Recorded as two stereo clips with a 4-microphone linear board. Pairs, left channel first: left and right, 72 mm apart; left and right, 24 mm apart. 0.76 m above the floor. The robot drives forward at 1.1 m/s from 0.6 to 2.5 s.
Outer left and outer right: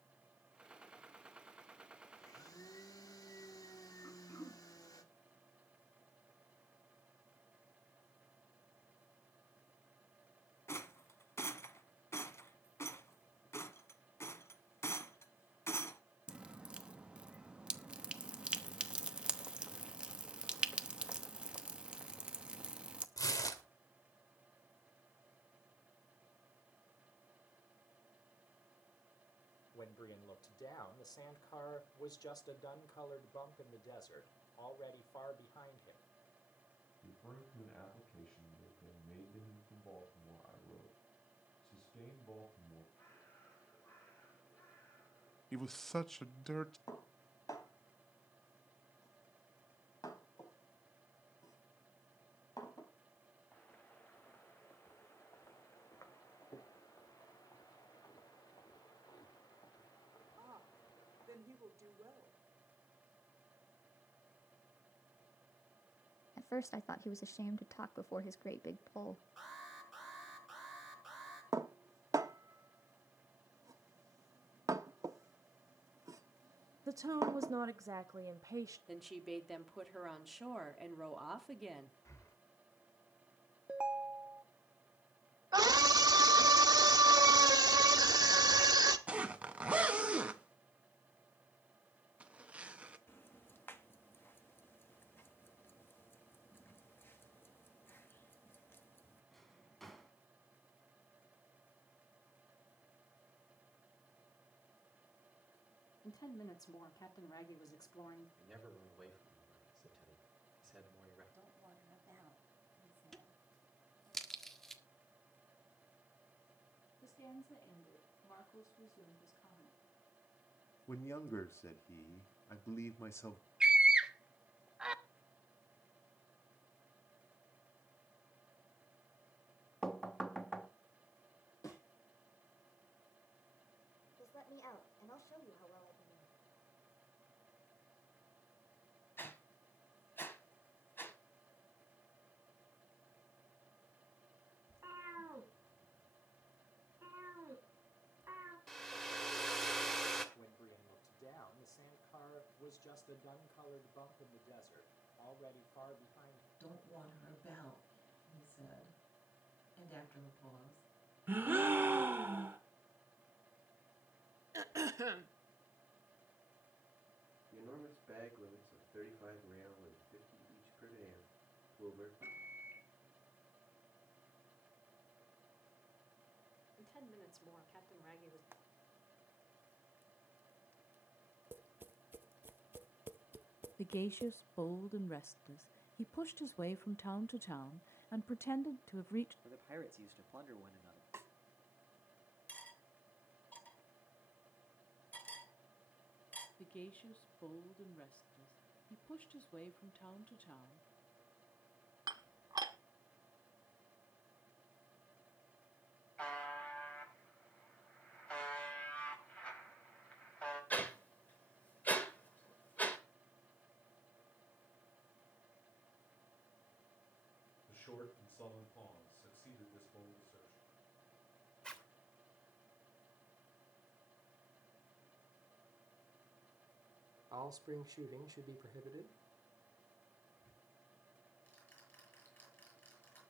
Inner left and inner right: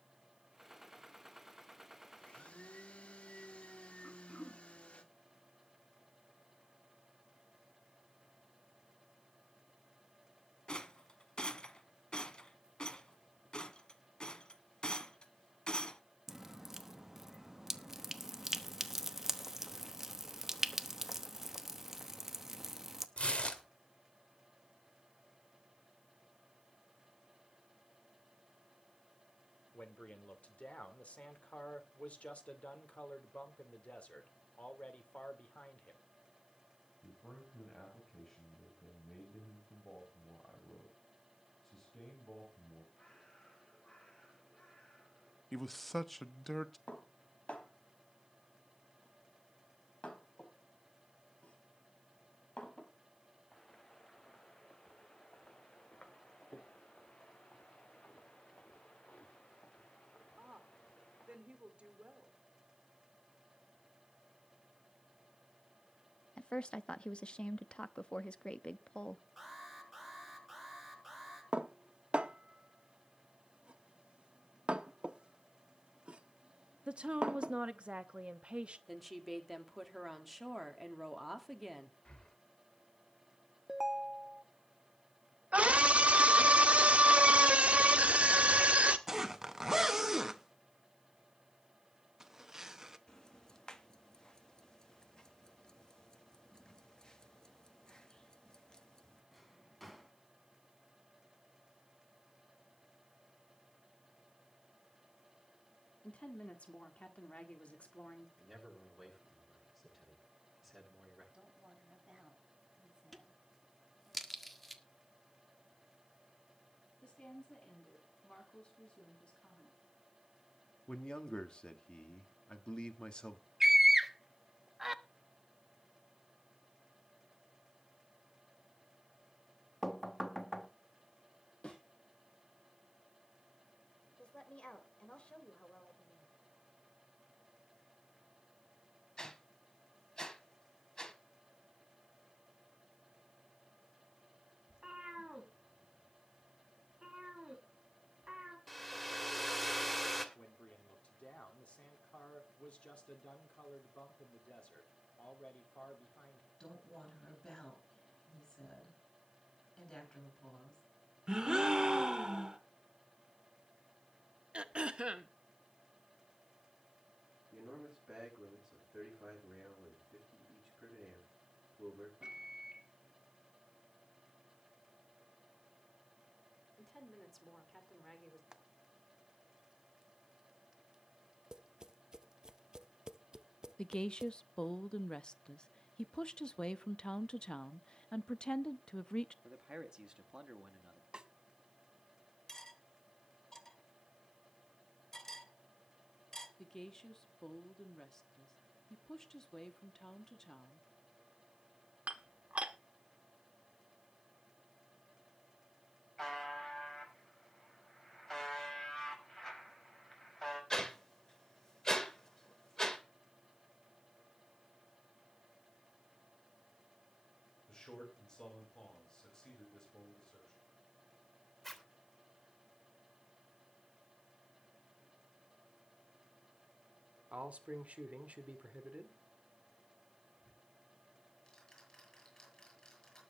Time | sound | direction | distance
2.2 | a blender | 55° left (ahead or behind) | 1.7 m
4.0 | throat clearing | 35° left (ahead or behind) | 5 m
10.7 | a rattle | 40° left (ahead or behind) | 1.3 m
16.3 | dripping | 15° right (ahead or behind) | 1.0 m
23.2 | tearing paper | 60° left (ahead or behind) | 1.8 m
29.7 | a man speaking | 75° left (ahead or behind) | 2 m
37.0 | a man speaking | 15° left (ahead or behind) | 3.5 m
42.9 | a bird | 40° left (ahead or behind) | 10 m
45.5 | a man speaking | 5° left (ahead or behind) | 0.9 m
46.9 | dishes clattering | 60° left (ahead or behind) | 3 m
53.5 | footsteps | 20° left (ahead or behind) | 2.5 m
60.4 | a woman speaking | 50° right (ahead or behind) | 2.5 m
66.4 | a woman speaking | 45° left (ahead or behind) | 0.7 m
69.4 | an alarm | 5° right (ahead or behind) | 7.5 m
71.5 | dishes clattering | 55° right (ahead or behind) | 0.9 m
76.9 | a woman speaking | 55° right (ahead or behind) | 0.7 m
78.9 | a woman speaking | centre (ahead or behind) | 1.9 m
82.0 | breathing | 50° left (ahead or behind) | 0.8 m
83.7 | a ringtone | 15° right (ahead or behind) | 0.5 m
85.5 | a scream | 75° right (ahead or behind) | 1.5 m
89.1 | a zipper | 20° right (ahead or behind) | 1.2 m
93.1 | ticking | 30° left (ahead or behind) | 1.4 m
99.3 | a drawer | 5° left (ahead or behind) | 1.9 m
106.0 | a woman speaking | 65° left (ahead or behind) | 1.7 m
108.4 | a man speaking | 5° right (ahead or behind) | 8 m
111.3 | a woman speaking | 35° right (ahead or behind) | 6.5 m
113.1 | a crack | 5° left (ahead or behind) | 1.6 m
117.0 | a woman speaking | 50° left (ahead or behind) | 9 m
120.9 | a man speaking | 40° left (ahead or behind) | 1.6 m
123.6 | a scream | 10° right (ahead or behind) | 1.0 m
129.8 | knocking | 5° left (ahead or behind) | 1.1 m
131.6 | a thud | 50° left (ahead or behind) | 10 m
134.2 | a woman speaking | 50° left (ahead or behind) | 3 m
139.2 | a whoosh | 30° left (ahead or behind) | 1.7 m
144.7 | a cat meowing | 40° right (ahead or behind) | 3 m
148.7 | a hair dryer | 5° left (ahead or behind) | 2 m
150.3 | a man speaking | 60° left (ahead or behind) | 2.5 m
156.6 | a woman speaking | 30° left (ahead or behind) | 9.5 m
161.3 | a gasp | 30° right (ahead or behind) | 1.5 m
164.5 | throat clearing | 50° right (ahead or behind) | 0.9 m
167.5 | a man speaking | 25° right (ahead or behind) | 6 m
172.2 | a microwave | 35° right (ahead or behind) | 1.0 m
176.8 | a woman speaking | 5° left (ahead or behind) | 2.5 m
178.5 | frying | 35° right (ahead or behind) | 1.7 m
181.5 | tapping | 30° right (ahead or behind) | 0.6 m
183.8 | a woman speaking | 35° left (ahead or behind) | 0.6 m
189.4 | a man speaking | 35° right (ahead or behind) | 1.2 m
191.1 | a snare drum | 40° right (ahead or behind) | 0.9 m
192.5 | cutlery clinking | 25° left (ahead or behind) | 1.6 m
196.6 | a woman speaking | 20° left (ahead or behind) | 1.4 m
202.1 | dishes clattering | 75° right (ahead or behind) | 1.3 m
206.2 | a buzzer | 15° left (ahead or behind) | 5 m
210.7 | a whoosh | 25° left (ahead or behind) | 1.9 m
217.7 | a man speaking | 30° left (ahead or behind) | 5.5 m
221.6 | a zipper | 10° left (ahead or behind) | 3 m
227.3 | a man speaking | 75° right (ahead or behind) | 1.9 m
230.4 | ticking | 30° left (ahead or behind) | 7.5 m